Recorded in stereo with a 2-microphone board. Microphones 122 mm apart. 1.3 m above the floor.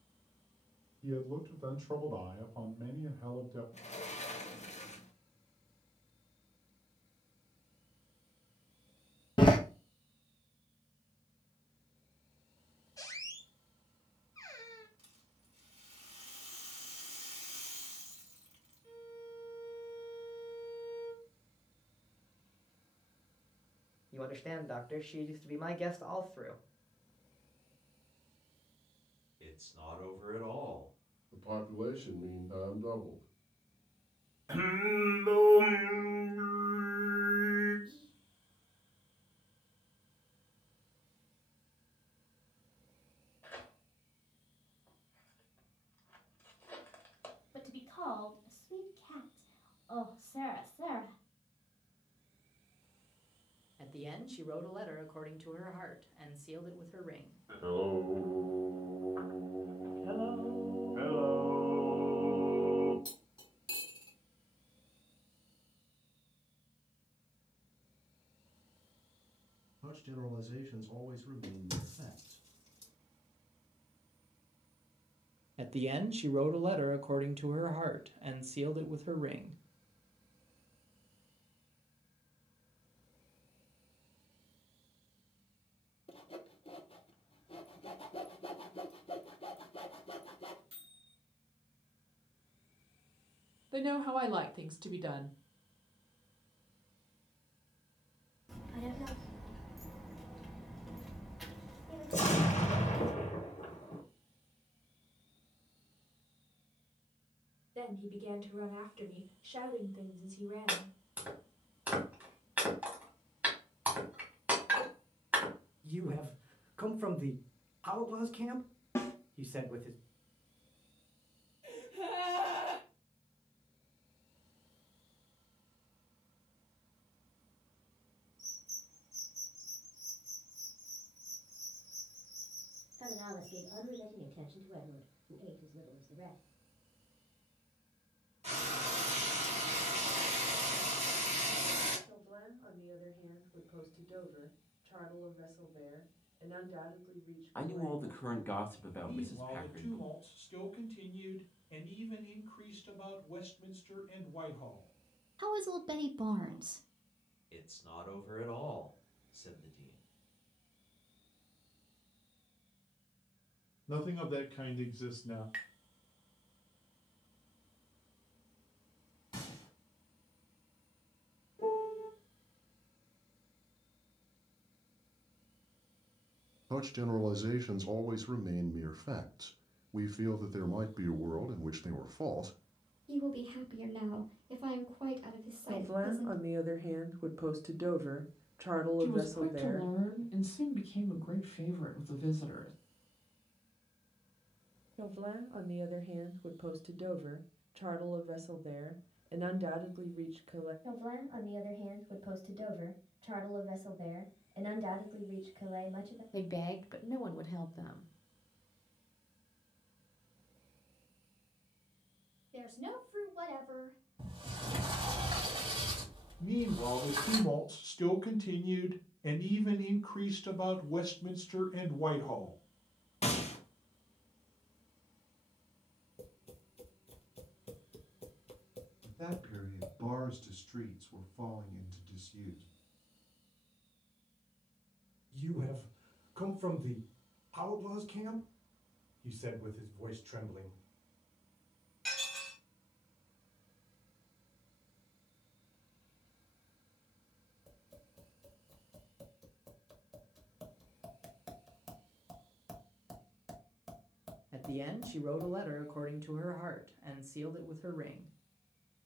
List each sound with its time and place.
1.0 s a man speaking: 35° right (ahead or behind), 1.5 m
3.7 s a sliding door: 70° left (ahead or behind), 0.5 m
9.4 s a door slam: 40° left (ahead or behind), 0.8 m
13.0 s a squeak: 30° left (ahead or behind), 0.6 m
15.0 s a rattle: 65° right (ahead or behind), 2.5 m
18.8 s a violin: 65° right (ahead or behind), 2 m
24.1 s a man speaking: 5° left (ahead or behind), 1.0 m
29.4 s a man speaking: 45° right (ahead or behind), 1.6 m
31.3 s a man speaking: 55° right (ahead or behind), 2 m
34.5 s singing: 30° right (ahead or behind), 1.1 m
37.9 s whispering: 40° right (ahead or behind), 0.9 m
43.4 s tearing paper: 15° left (ahead or behind), 1.1 m
47.5 s a woman speaking: 35° left (ahead or behind), 1.5 m
53.8 s a man speaking: 5° right (ahead or behind), 0.9 m
57.5 s singing: 25° right (ahead or behind), 0.9 m
63.0 s cutlery clinking: 40° left (ahead or behind), 1.7 m
69.8 s a man speaking: 70° right (ahead or behind), 2.5 m
71.4 s a crack: 55° right (ahead or behind), 2 m
75.6 s a man speaking: 60° right (ahead or behind), 0.6 m
86.1 s sawing: 50° left (ahead or behind), 0.5 m
90.7 s a microwave: 50° right (ahead or behind), 1.4 m
93.7 s a woman speaking: 40° right (ahead or behind), 0.7 m
98.5 s a child speaking: centre (ahead or behind), 1.1 m
102.1 s an explosion: 75° left (ahead or behind), 1.1 m
107.8 s a woman speaking: 70° right (ahead or behind), 2 m
110.7 s chopping: 15° right (ahead or behind), 1.5 m
115.8 s a man speaking: 15° right (ahead or behind), 0.9 m
119.0 s a snare drum: 20° left (ahead or behind), 0.5 m
121.6 s a gasp: 60° right (ahead or behind), 2 m
128.4 s a bird: 65° right (ahead or behind), 1.6 m
133.0 s a woman speaking: 50° right (ahead or behind), 0.9 m
138.4 s frying: 65° right (ahead or behind), 1.4 m
142.1 s a woman speaking: 55° right (ahead or behind), 2.5 m
147.6 s a man speaking: 15° left (ahead or behind), 0.9 m
149.0 s a man speaking: 55° left (ahead or behind), 1.4 m
155.4 s a woman speaking: 40° right (ahead or behind), 0.6 m
157.5 s a man speaking: 50° left (ahead or behind), 1.3 m
163.9 s a man speaking: 40° left (ahead or behind), 0.7 m
165.5 s tapping: 10° right (ahead or behind), 0.7 m
169.3 s a gunshot: 40° left (ahead or behind), 1.6 m
171.6 s a piano: 65° left (ahead or behind), 0.7 m
176.7 s a man speaking: 35° right (ahead or behind), 0.5 m
183.1 s a woman speaking: 45° right (ahead or behind), 1.2 m
185.7 s a woman speaking: 25° right (ahead or behind), 0.7 m
189.0 s a woman speaking: 55° left (ahead or behind), 1.3 m
195.0 s a woman speaking: 60° right (ahead or behind), 0.5 m
200.8 s a woman speaking: 60° right (ahead or behind), 2.5 m
206.3 s a woman speaking: 30° left (ahead or behind), 0.5 m
212.5 s a woman speaking: 65° right (ahead or behind), 2.0 m
214.2 s a sliding door: 50° right (ahead or behind), 2.5 m
216.4 s a man speaking: 30° left (ahead or behind), 0.9 m
223.2 s a gunshot: 60° left (ahead or behind), 0.7 m
226.2 s tapping: 55° left (ahead or behind), 0.7 m
229.0 s a man speaking: 50° right (ahead or behind), 2.5 m
235.3 s a man speaking: 60° right (ahead or behind), 1.5 m
242.1 s dishes clattering: centre (ahead or behind), 1.3 m
247.7 s tapping: centre (ahead or behind), 1.0 m
254.5 s a man speaking: 25° right (ahead or behind), 0.6 m